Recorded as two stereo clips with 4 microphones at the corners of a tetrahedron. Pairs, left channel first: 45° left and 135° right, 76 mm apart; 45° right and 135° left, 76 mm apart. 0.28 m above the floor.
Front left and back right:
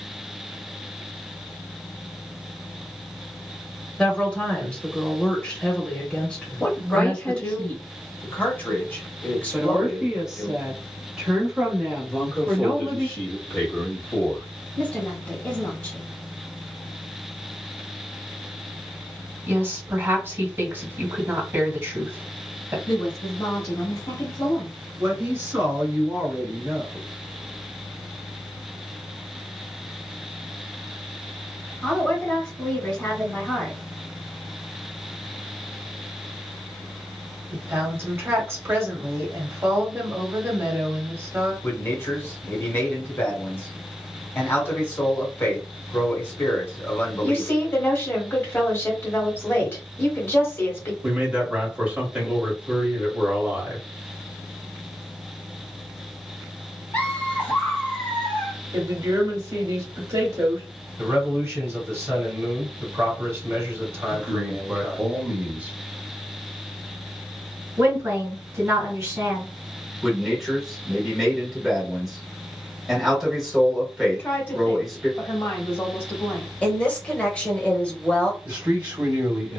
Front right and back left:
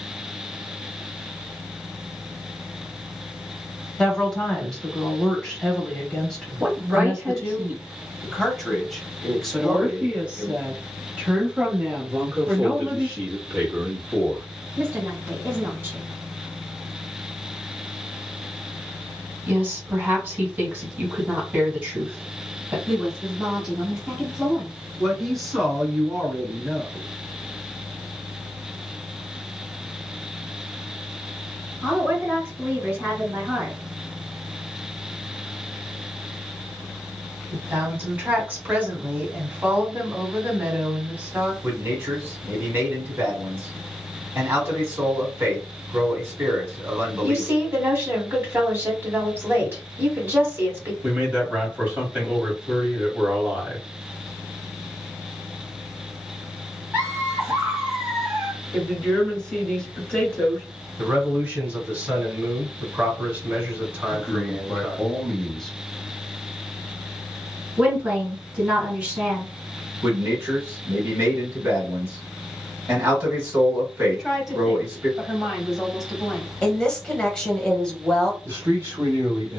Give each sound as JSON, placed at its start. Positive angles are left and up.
{"t": 4.0, "sound": "a woman speaking", "azimuth_deg": 10, "distance_m": 1.0}
{"t": 6.6, "sound": "a woman speaking", "azimuth_deg": 100, "distance_m": 1.1}
{"t": 8.2, "sound": "a man speaking", "azimuth_deg": 40, "distance_m": 1.0}
{"t": 9.5, "sound": "a woman speaking", "azimuth_deg": 150, "distance_m": 1.0}
{"t": 12.1, "sound": "a man speaking", "azimuth_deg": 85, "distance_m": 1.2}
{"t": 14.8, "sound": "a woman speaking", "azimuth_deg": 105, "distance_m": 1.7}
{"t": 19.5, "sound": "a woman speaking", "azimuth_deg": -170, "distance_m": 1.8}
{"t": 22.9, "sound": "a woman speaking", "azimuth_deg": 60, "distance_m": 1.1}
{"t": 25.0, "sound": "a woman speaking", "azimuth_deg": -130, "distance_m": 1.8}
{"t": 31.8, "sound": "a woman speaking", "azimuth_deg": 110, "distance_m": 1.9}
{"t": 37.5, "sound": "a woman speaking", "azimuth_deg": -170, "distance_m": 1.4}
{"t": 41.6, "sound": "a man speaking", "azimuth_deg": 90, "distance_m": 1.4}
{"t": 47.2, "sound": "a woman speaking", "azimuth_deg": 90, "distance_m": 1.4}
{"t": 51.0, "sound": "a man speaking", "azimuth_deg": 180, "distance_m": 1.5}
{"t": 56.9, "sound": "laughter", "azimuth_deg": 70, "distance_m": 1.8}
{"t": 58.7, "sound": "a woman speaking", "azimuth_deg": -115, "distance_m": 1.2}
{"t": 61.0, "sound": "a man speaking", "azimuth_deg": -165, "distance_m": 1.7}
{"t": 64.1, "sound": "a man speaking", "azimuth_deg": -115, "distance_m": 0.9}
{"t": 67.8, "sound": "a woman speaking", "azimuth_deg": -165, "distance_m": 1.9}
{"t": 70.0, "sound": "a man speaking", "azimuth_deg": 140, "distance_m": 1.2}
{"t": 74.1, "sound": "a woman speaking", "azimuth_deg": 55, "distance_m": 1.3}
{"t": 76.6, "sound": "a woman speaking", "azimuth_deg": 10, "distance_m": 1.2}
{"t": 78.5, "sound": "a man speaking", "azimuth_deg": 170, "distance_m": 1.3}